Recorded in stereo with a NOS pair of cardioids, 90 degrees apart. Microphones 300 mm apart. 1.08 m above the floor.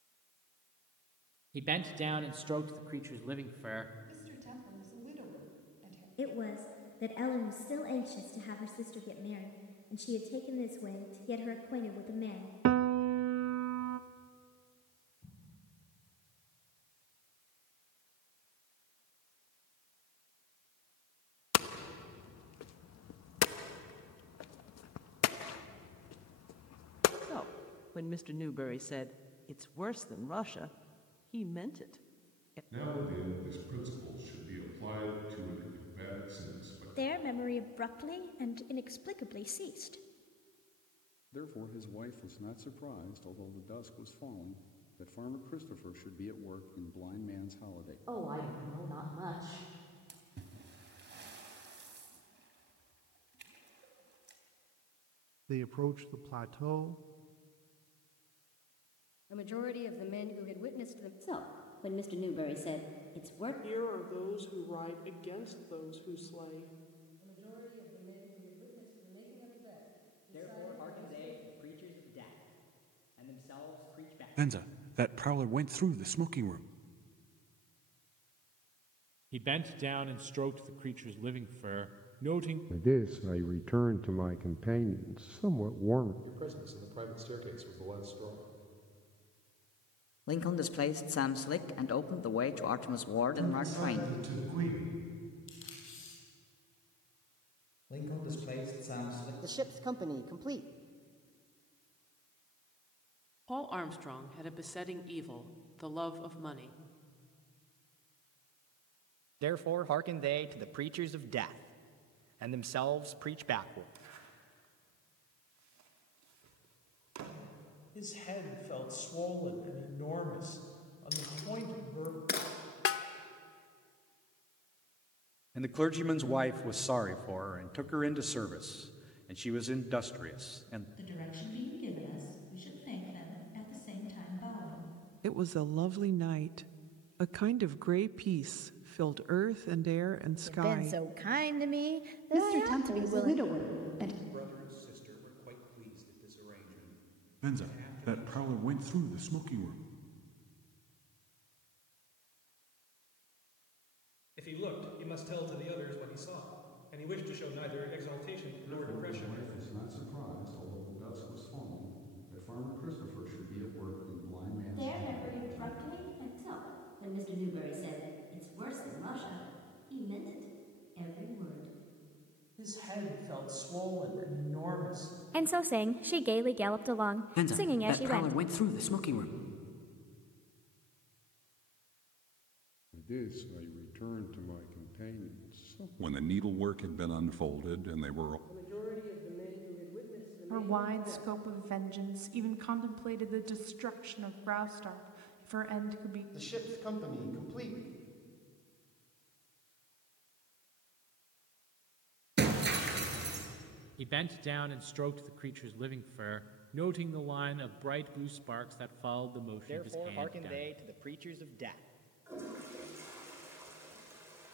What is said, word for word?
He bent down and stroked the creature's living fur. Mister Temple is a widower and had... It was that Ellen was still anxious to have her sister get married, and she had taken this way to get her acquainted with a man. So, when Mister Newberry said, "It's worse than Russia," he meant it. Now again, this principle should be applied to an emphatic sentence. Their memory abruptly and inexplicably ceased. Therefore, his wife was not surprised, although the dusk was falling, that Farmer Christopher should be at work in Blind Man's Holiday. Oh, I don't know, not much. They approached the plateau. A majority of the men who had witnessed them... So, when Mister Newberry said, "It's work..." Here are those who ride against those who slay. The majority of the men who had witnessed the making of the bed. Therefore hearken they to the preachers of death, and themselves preach back. Venza, that prowler went through the smoking room. He bent down and stroked the creature's living fur, noting... With this, I returned to my companions, somewhat warmer. Your presence in the private staircase was the last straw. Lincoln displaced Sam Slick and opened the way to Artemus Ward and Mark Twain. To the Queen. Lincoln displaced Sam Slick. The ship's company complete. Paul Armstrong had a besetting evil, the love of money. Therefore hearken they to the preachers of death, and themselves preach backward. His head felt swollen and enormous, on the point of birth. And the clergyman's wife was sorry for her and took her into service, and she was industrious. And the direction being given us, we should thank them at the same time bowing. It was a lovely night. A kind of gray peace filled earth and air and sky. You've been so kind to me. Mister Temple is a widower, and his brother and sister were quite pleased at this arrangement. Venza, that prowler went through the smoking room. If he looked, he must tell to the others what he saw, and he wished to show neither exaltation nor depression. His wife was not surprised, although the dusk was falling, that Farmer Christopher should be at work in Blind Man's Holiday. There, never abruptly, and so, when Mister Newberry said, "It's worse than Russia," he meant it, every word. His head felt swollen and enormous. And so saying, she gaily galloped along, Venza, singing as she went. That prowler went through the smoking room. With this, I returned to my companions. When the needlework had been unfolded, and they were... The majority of the men who had witnessed... The her wide scope of vengeance even contemplated the destruction of Graustark, if her end could be... The ship's company complete. He bent down and stroked the creature's living fur, noting the line of bright blue sparks that followed the motion Therefore, of his hand. Therefore hearken they to the preachers of death.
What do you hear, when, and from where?
1.5 s a man speaking: 30° right, 1.8 m; by 3.9 s straight ahead, 2.5 m
4.1 s a woman speaking: 25° right, 6.5 m
6.2 s a woman speaking: 40° left, 2 m
12.7 s a piano: 60° right, 0.8 m
15.2 s an explosion: 20° left, 8 m
21.5 s hammering: 60° left, 1.0 m
27.2 s a woman speaking: 5° left, 0.8 m
32.7 s a man speaking: 40° right, 6.5 m
37.0 s a woman speaking: 30° left, 1.5 m
41.3 s a man speaking: 30° left, 1.6 m
48.1 s a woman speaking: 10° right, 4 m
50.1 s a splash: 35° right, 3.5 m
55.5 s a man speaking: 60° right, 0.6 m
59.3 s a woman speaking: 65° left, 1.7 m
61.2 s a woman speaking: 20° left, 2 m
63.6 s a woman speaking: 20° left, 3 m
67.2 s a woman speaking: 15° right, 5 m
70.3 s a man speaking: 55° left, 2.5 m
74.4 s a man speaking: 35° right, 0.6 m
79.3 s a man speaking: 25° right, 0.9 m
82.7 s a man speaking: 5° right, 0.5 m
86.2 s a man speaking: 20° right, 4.5 m
90.3 s a man speaking: 50° left, 1.5 m
93.3 s a man speaking: 60° right, 6.5 m
95.5 s tape being pulled: 45° left, 6.5 m
97.9 s a man speaking: 30° left, 4.5 m
99.4 s a man speaking: 15° right, 1.5 m
103.5 s a woman speaking: straight ahead, 2 m
109.4 s a man speaking: 65° right, 0.8 m
114.0 s a zipper: 70° right, 3 m
118.0 s a woman speaking: 25° left, 4.5 m
121.1 s a dropped coin: 35° left, 3 m
122.8 s a snare drum: 50° left, 1.5 m
125.5 s a man speaking: straight ahead, 1.6 m
131.0 s a woman speaking: 25° left, 7.5 m
135.2 s a woman speaking: 55° right, 0.6 m
140.5 s a woman speaking: 30° right, 0.7 m
142.3 s a woman speaking: straight ahead, 2.5 m
144.2 s a man speaking: 30° right, 5.5 m
147.4 s a man speaking: 55° right, 1.3 m
154.4 s a man speaking: 30° left, 5 m
158.6 s a man speaking: straight ahead, 9 m
164.8 s a woman speaking: 15° left, 9.5 m
166.4 s a woman speaking: 20° right, 9.5 m
172.6 s a woman speaking: 15° right, 6.5 m
175.3 s a woman speaking: 5° right, 1.0 m
177.4 s a man speaking: 65° left, 1.6 m
182.9 s a man speaking: 30° left, 2 m
186.0 s a man speaking: 40° right, 0.8 m
188.5 s a woman speaking: 5° left, 4 m
190.5 s a woman speaking: 70° right, 1.9 m
196.3 s a man speaking: straight ahead, 6 m
202.4 s breaking glass: 35° right, 4 m
204.0 s a man speaking: 45° right, 0.9 m
209.7 s a man speaking: 30° right, 1.2 m
212.3 s a toilet flushing: 10° right, 5 m